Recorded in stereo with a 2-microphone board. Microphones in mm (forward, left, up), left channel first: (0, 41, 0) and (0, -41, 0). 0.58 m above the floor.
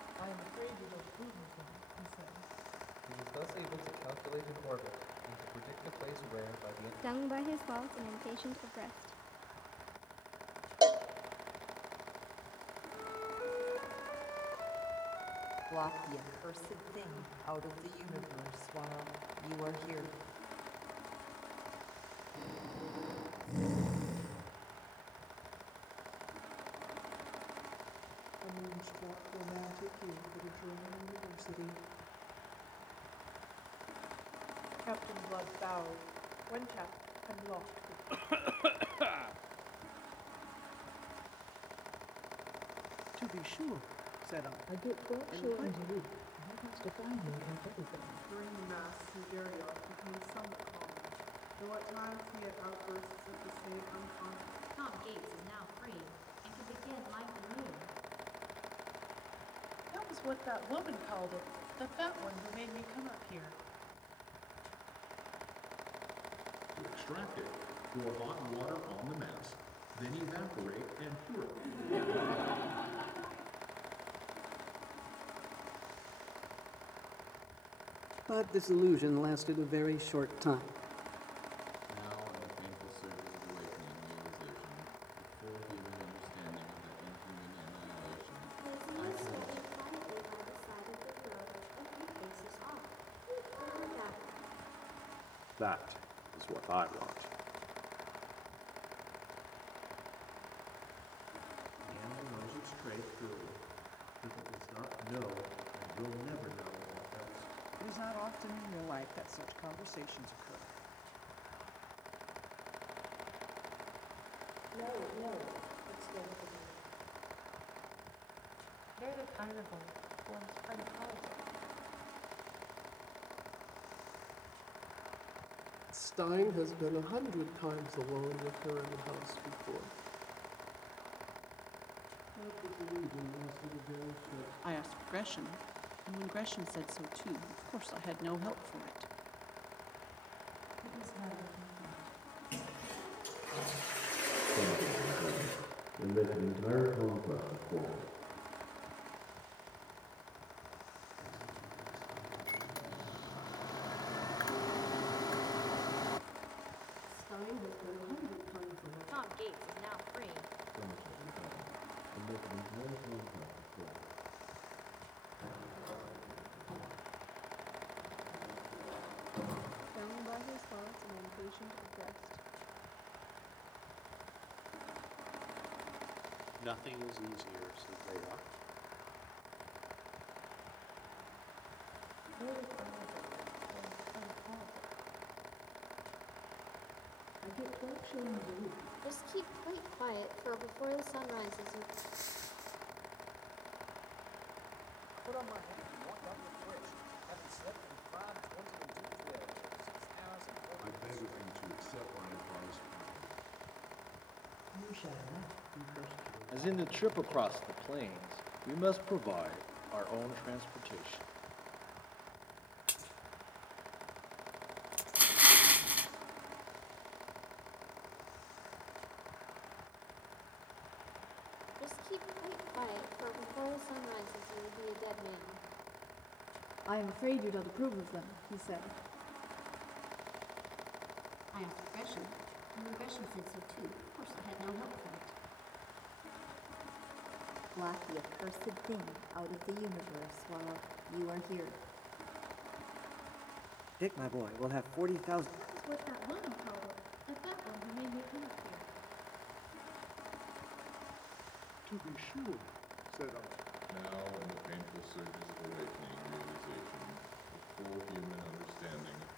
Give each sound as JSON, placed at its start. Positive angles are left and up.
{"t": 0.2, "sound": "a woman speaking", "side_deg": 70, "distance_m": 2.0}
{"t": 3.1, "sound": "a man speaking", "side_deg": 40, "distance_m": 3.5}
{"t": 7.0, "sound": "a woman speaking", "side_deg": -15, "distance_m": 0.6}
{"t": 10.8, "sound": "a cowbell", "side_deg": -60, "distance_m": 0.6}
{"t": 12.9, "sound": "a flute", "side_deg": 40, "distance_m": 1.9}
{"t": 15.7, "sound": "a woman speaking", "side_deg": 40, "distance_m": 2.5}
{"t": 22.4, "sound": "snoring", "side_deg": 5, "distance_m": 7.5}
{"t": 28.4, "sound": "a woman speaking", "side_deg": 50, "distance_m": 9.0}
{"t": 34.8, "sound": "a woman speaking", "side_deg": 25, "distance_m": 2.5}
{"t": 38.1, "sound": "a cough", "side_deg": -25, "distance_m": 0.7}
{"t": 43.2, "sound": "a man speaking", "side_deg": -10, "distance_m": 1.1}
{"t": 44.7, "sound": "a woman speaking", "side_deg": 70, "distance_m": 1.8}
{"t": 48.3, "sound": "a woman speaking", "side_deg": 40, "distance_m": 6.0}
{"t": 54.8, "sound": "a woman speaking", "side_deg": -5, "distance_m": 7.5}
{"t": 59.9, "sound": "a woman speaking", "side_deg": 0, "distance_m": 3.0}
{"t": 66.8, "sound": "a man speaking", "side_deg": 5, "distance_m": 9.0}
{"t": 71.5, "sound": "laughter", "side_deg": 25, "distance_m": 1.6}
{"t": 78.3, "sound": "a man speaking", "side_deg": -40, "distance_m": 1.0}
{"t": 81.9, "sound": "a man speaking", "side_deg": 70, "distance_m": 7.0}
{"t": 88.6, "sound": "a woman speaking", "side_deg": -45, "distance_m": 6.0}
{"t": 93.2, "sound": "a child speaking", "side_deg": -25, "distance_m": 5.0}
{"t": 95.6, "sound": "a man speaking", "side_deg": -40, "distance_m": 1.0}
{"t": 101.8, "sound": "a man speaking", "side_deg": 30, "distance_m": 7.0}
{"t": 107.8, "sound": "a woman speaking", "side_deg": 35, "distance_m": 1.4}
{"t": 114.7, "sound": "a woman speaking", "side_deg": -40, "distance_m": 9.5}
{"t": 119.0, "sound": "a woman speaking", "side_deg": -15, "distance_m": 3.0}
{"t": 125.9, "sound": "a woman speaking", "side_deg": -35, "distance_m": 1.6}
{"t": 132.3, "sound": "a man speaking", "side_deg": 45, "distance_m": 8.0}
{"t": 134.6, "sound": "a woman speaking", "side_deg": 5, "distance_m": 1.3}
{"t": 140.8, "sound": "a woman speaking", "side_deg": -50, "distance_m": 7.0}
{"t": 142.5, "sound": "a toilet flushing", "side_deg": 20, "distance_m": 10.0}
{"t": 144.6, "sound": "a man speaking", "side_deg": 5, "distance_m": 7.5}
{"t": 151.2, "sound": "a microwave", "side_deg": 50, "distance_m": 0.6}
{"t": 157.1, "sound": "a woman speaking", "side_deg": 25, "distance_m": 4.5}
{"t": 159.1, "sound": "a woman speaking", "side_deg": -15, "distance_m": 1.8}
{"t": 160.8, "sound": "a man speaking", "side_deg": -60, "distance_m": 6.5}
{"t": 165.4, "sound": "a drawer", "side_deg": -10, "distance_m": 8.5}
{"t": 169.9, "sound": "a woman speaking", "side_deg": 50, "distance_m": 2.5}
{"t": 176.6, "sound": "a man speaking", "side_deg": -5, "distance_m": 1.6}
{"t": 182.4, "sound": "a woman speaking", "side_deg": -45, "distance_m": 3.0}
{"t": 187.4, "sound": "a woman speaking", "side_deg": 25, "distance_m": 7.0}
{"t": 189.0, "sound": "a woman speaking", "side_deg": 55, "distance_m": 2.0}
{"t": 191.9, "sound": "an explosion", "side_deg": -40, "distance_m": 5.0}
{"t": 195.2, "sound": "a man speaking", "side_deg": -40, "distance_m": 2.5}
{"t": 200.8, "sound": "a man speaking", "side_deg": -5, "distance_m": 4.5}
{"t": 204.7, "sound": "a man speaking", "side_deg": 0, "distance_m": 9.0}
{"t": 206.5, "sound": "a man speaking", "side_deg": 15, "distance_m": 1.1}
{"t": 212.9, "sound": "a crack", "side_deg": -20, "distance_m": 3.0}
{"t": 215.2, "sound": "an explosion", "side_deg": -20, "distance_m": 0.8}
{"t": 221.8, "sound": "a woman speaking", "side_deg": 65, "distance_m": 2.5}
{"t": 226.9, "sound": "a woman speaking", "side_deg": 40, "distance_m": 1.3}
{"t": 231.5, "sound": "a woman speaking", "side_deg": -10, "distance_m": 6.0}
{"t": 237.8, "sound": "a woman speaking", "side_deg": -40, "distance_m": 1.4}
{"t": 244.0, "sound": "a man speaking", "side_deg": -25, "distance_m": 0.9}
{"t": 245.6, "sound": "a woman speaking", "side_deg": 55, "distance_m": 7.0}
{"t": 251.9, "sound": "a man speaking", "side_deg": 15, "distance_m": 1.7}
{"t": 253.9, "sound": "a man speaking", "side_deg": -15, "distance_m": 6.5}